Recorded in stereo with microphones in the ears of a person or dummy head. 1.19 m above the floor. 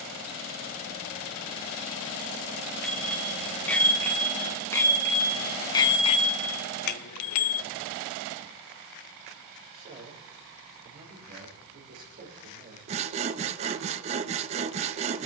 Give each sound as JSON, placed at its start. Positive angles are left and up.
{"t": 2.8, "sound": "a bicycle bell", "side_deg": 10, "distance_m": 2.5}
{"t": 9.8, "sound": "a man speaking", "side_deg": -40, "distance_m": 4.5}
{"t": 12.9, "sound": "sawing", "side_deg": -30, "distance_m": 0.6}